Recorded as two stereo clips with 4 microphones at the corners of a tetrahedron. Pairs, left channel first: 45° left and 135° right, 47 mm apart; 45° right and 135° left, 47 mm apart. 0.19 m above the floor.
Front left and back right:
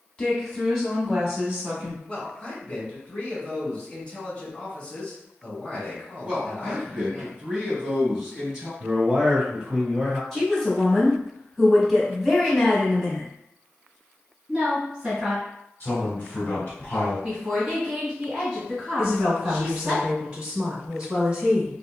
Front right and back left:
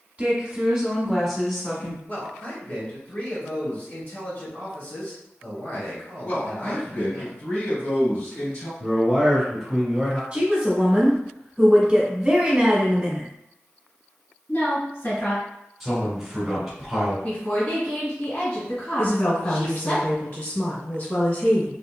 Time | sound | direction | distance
0.2 | a woman speaking | 105° left | 1.2 m
2.1 | a man speaking | 15° right | 1.8 m
6.2 | a man speaking | 65° right | 1.9 m
8.8 | a man speaking | 145° right | 1.1 m
10.3 | a woman speaking | 120° left | 1.0 m
14.5 | a woman speaking | 65° right | 1.9 m
15.8 | a man speaking | 55° left | 1.5 m
17.2 | a woman speaking | 80° right | 1.5 m
19.0 | a woman speaking | 70° right | 1.5 m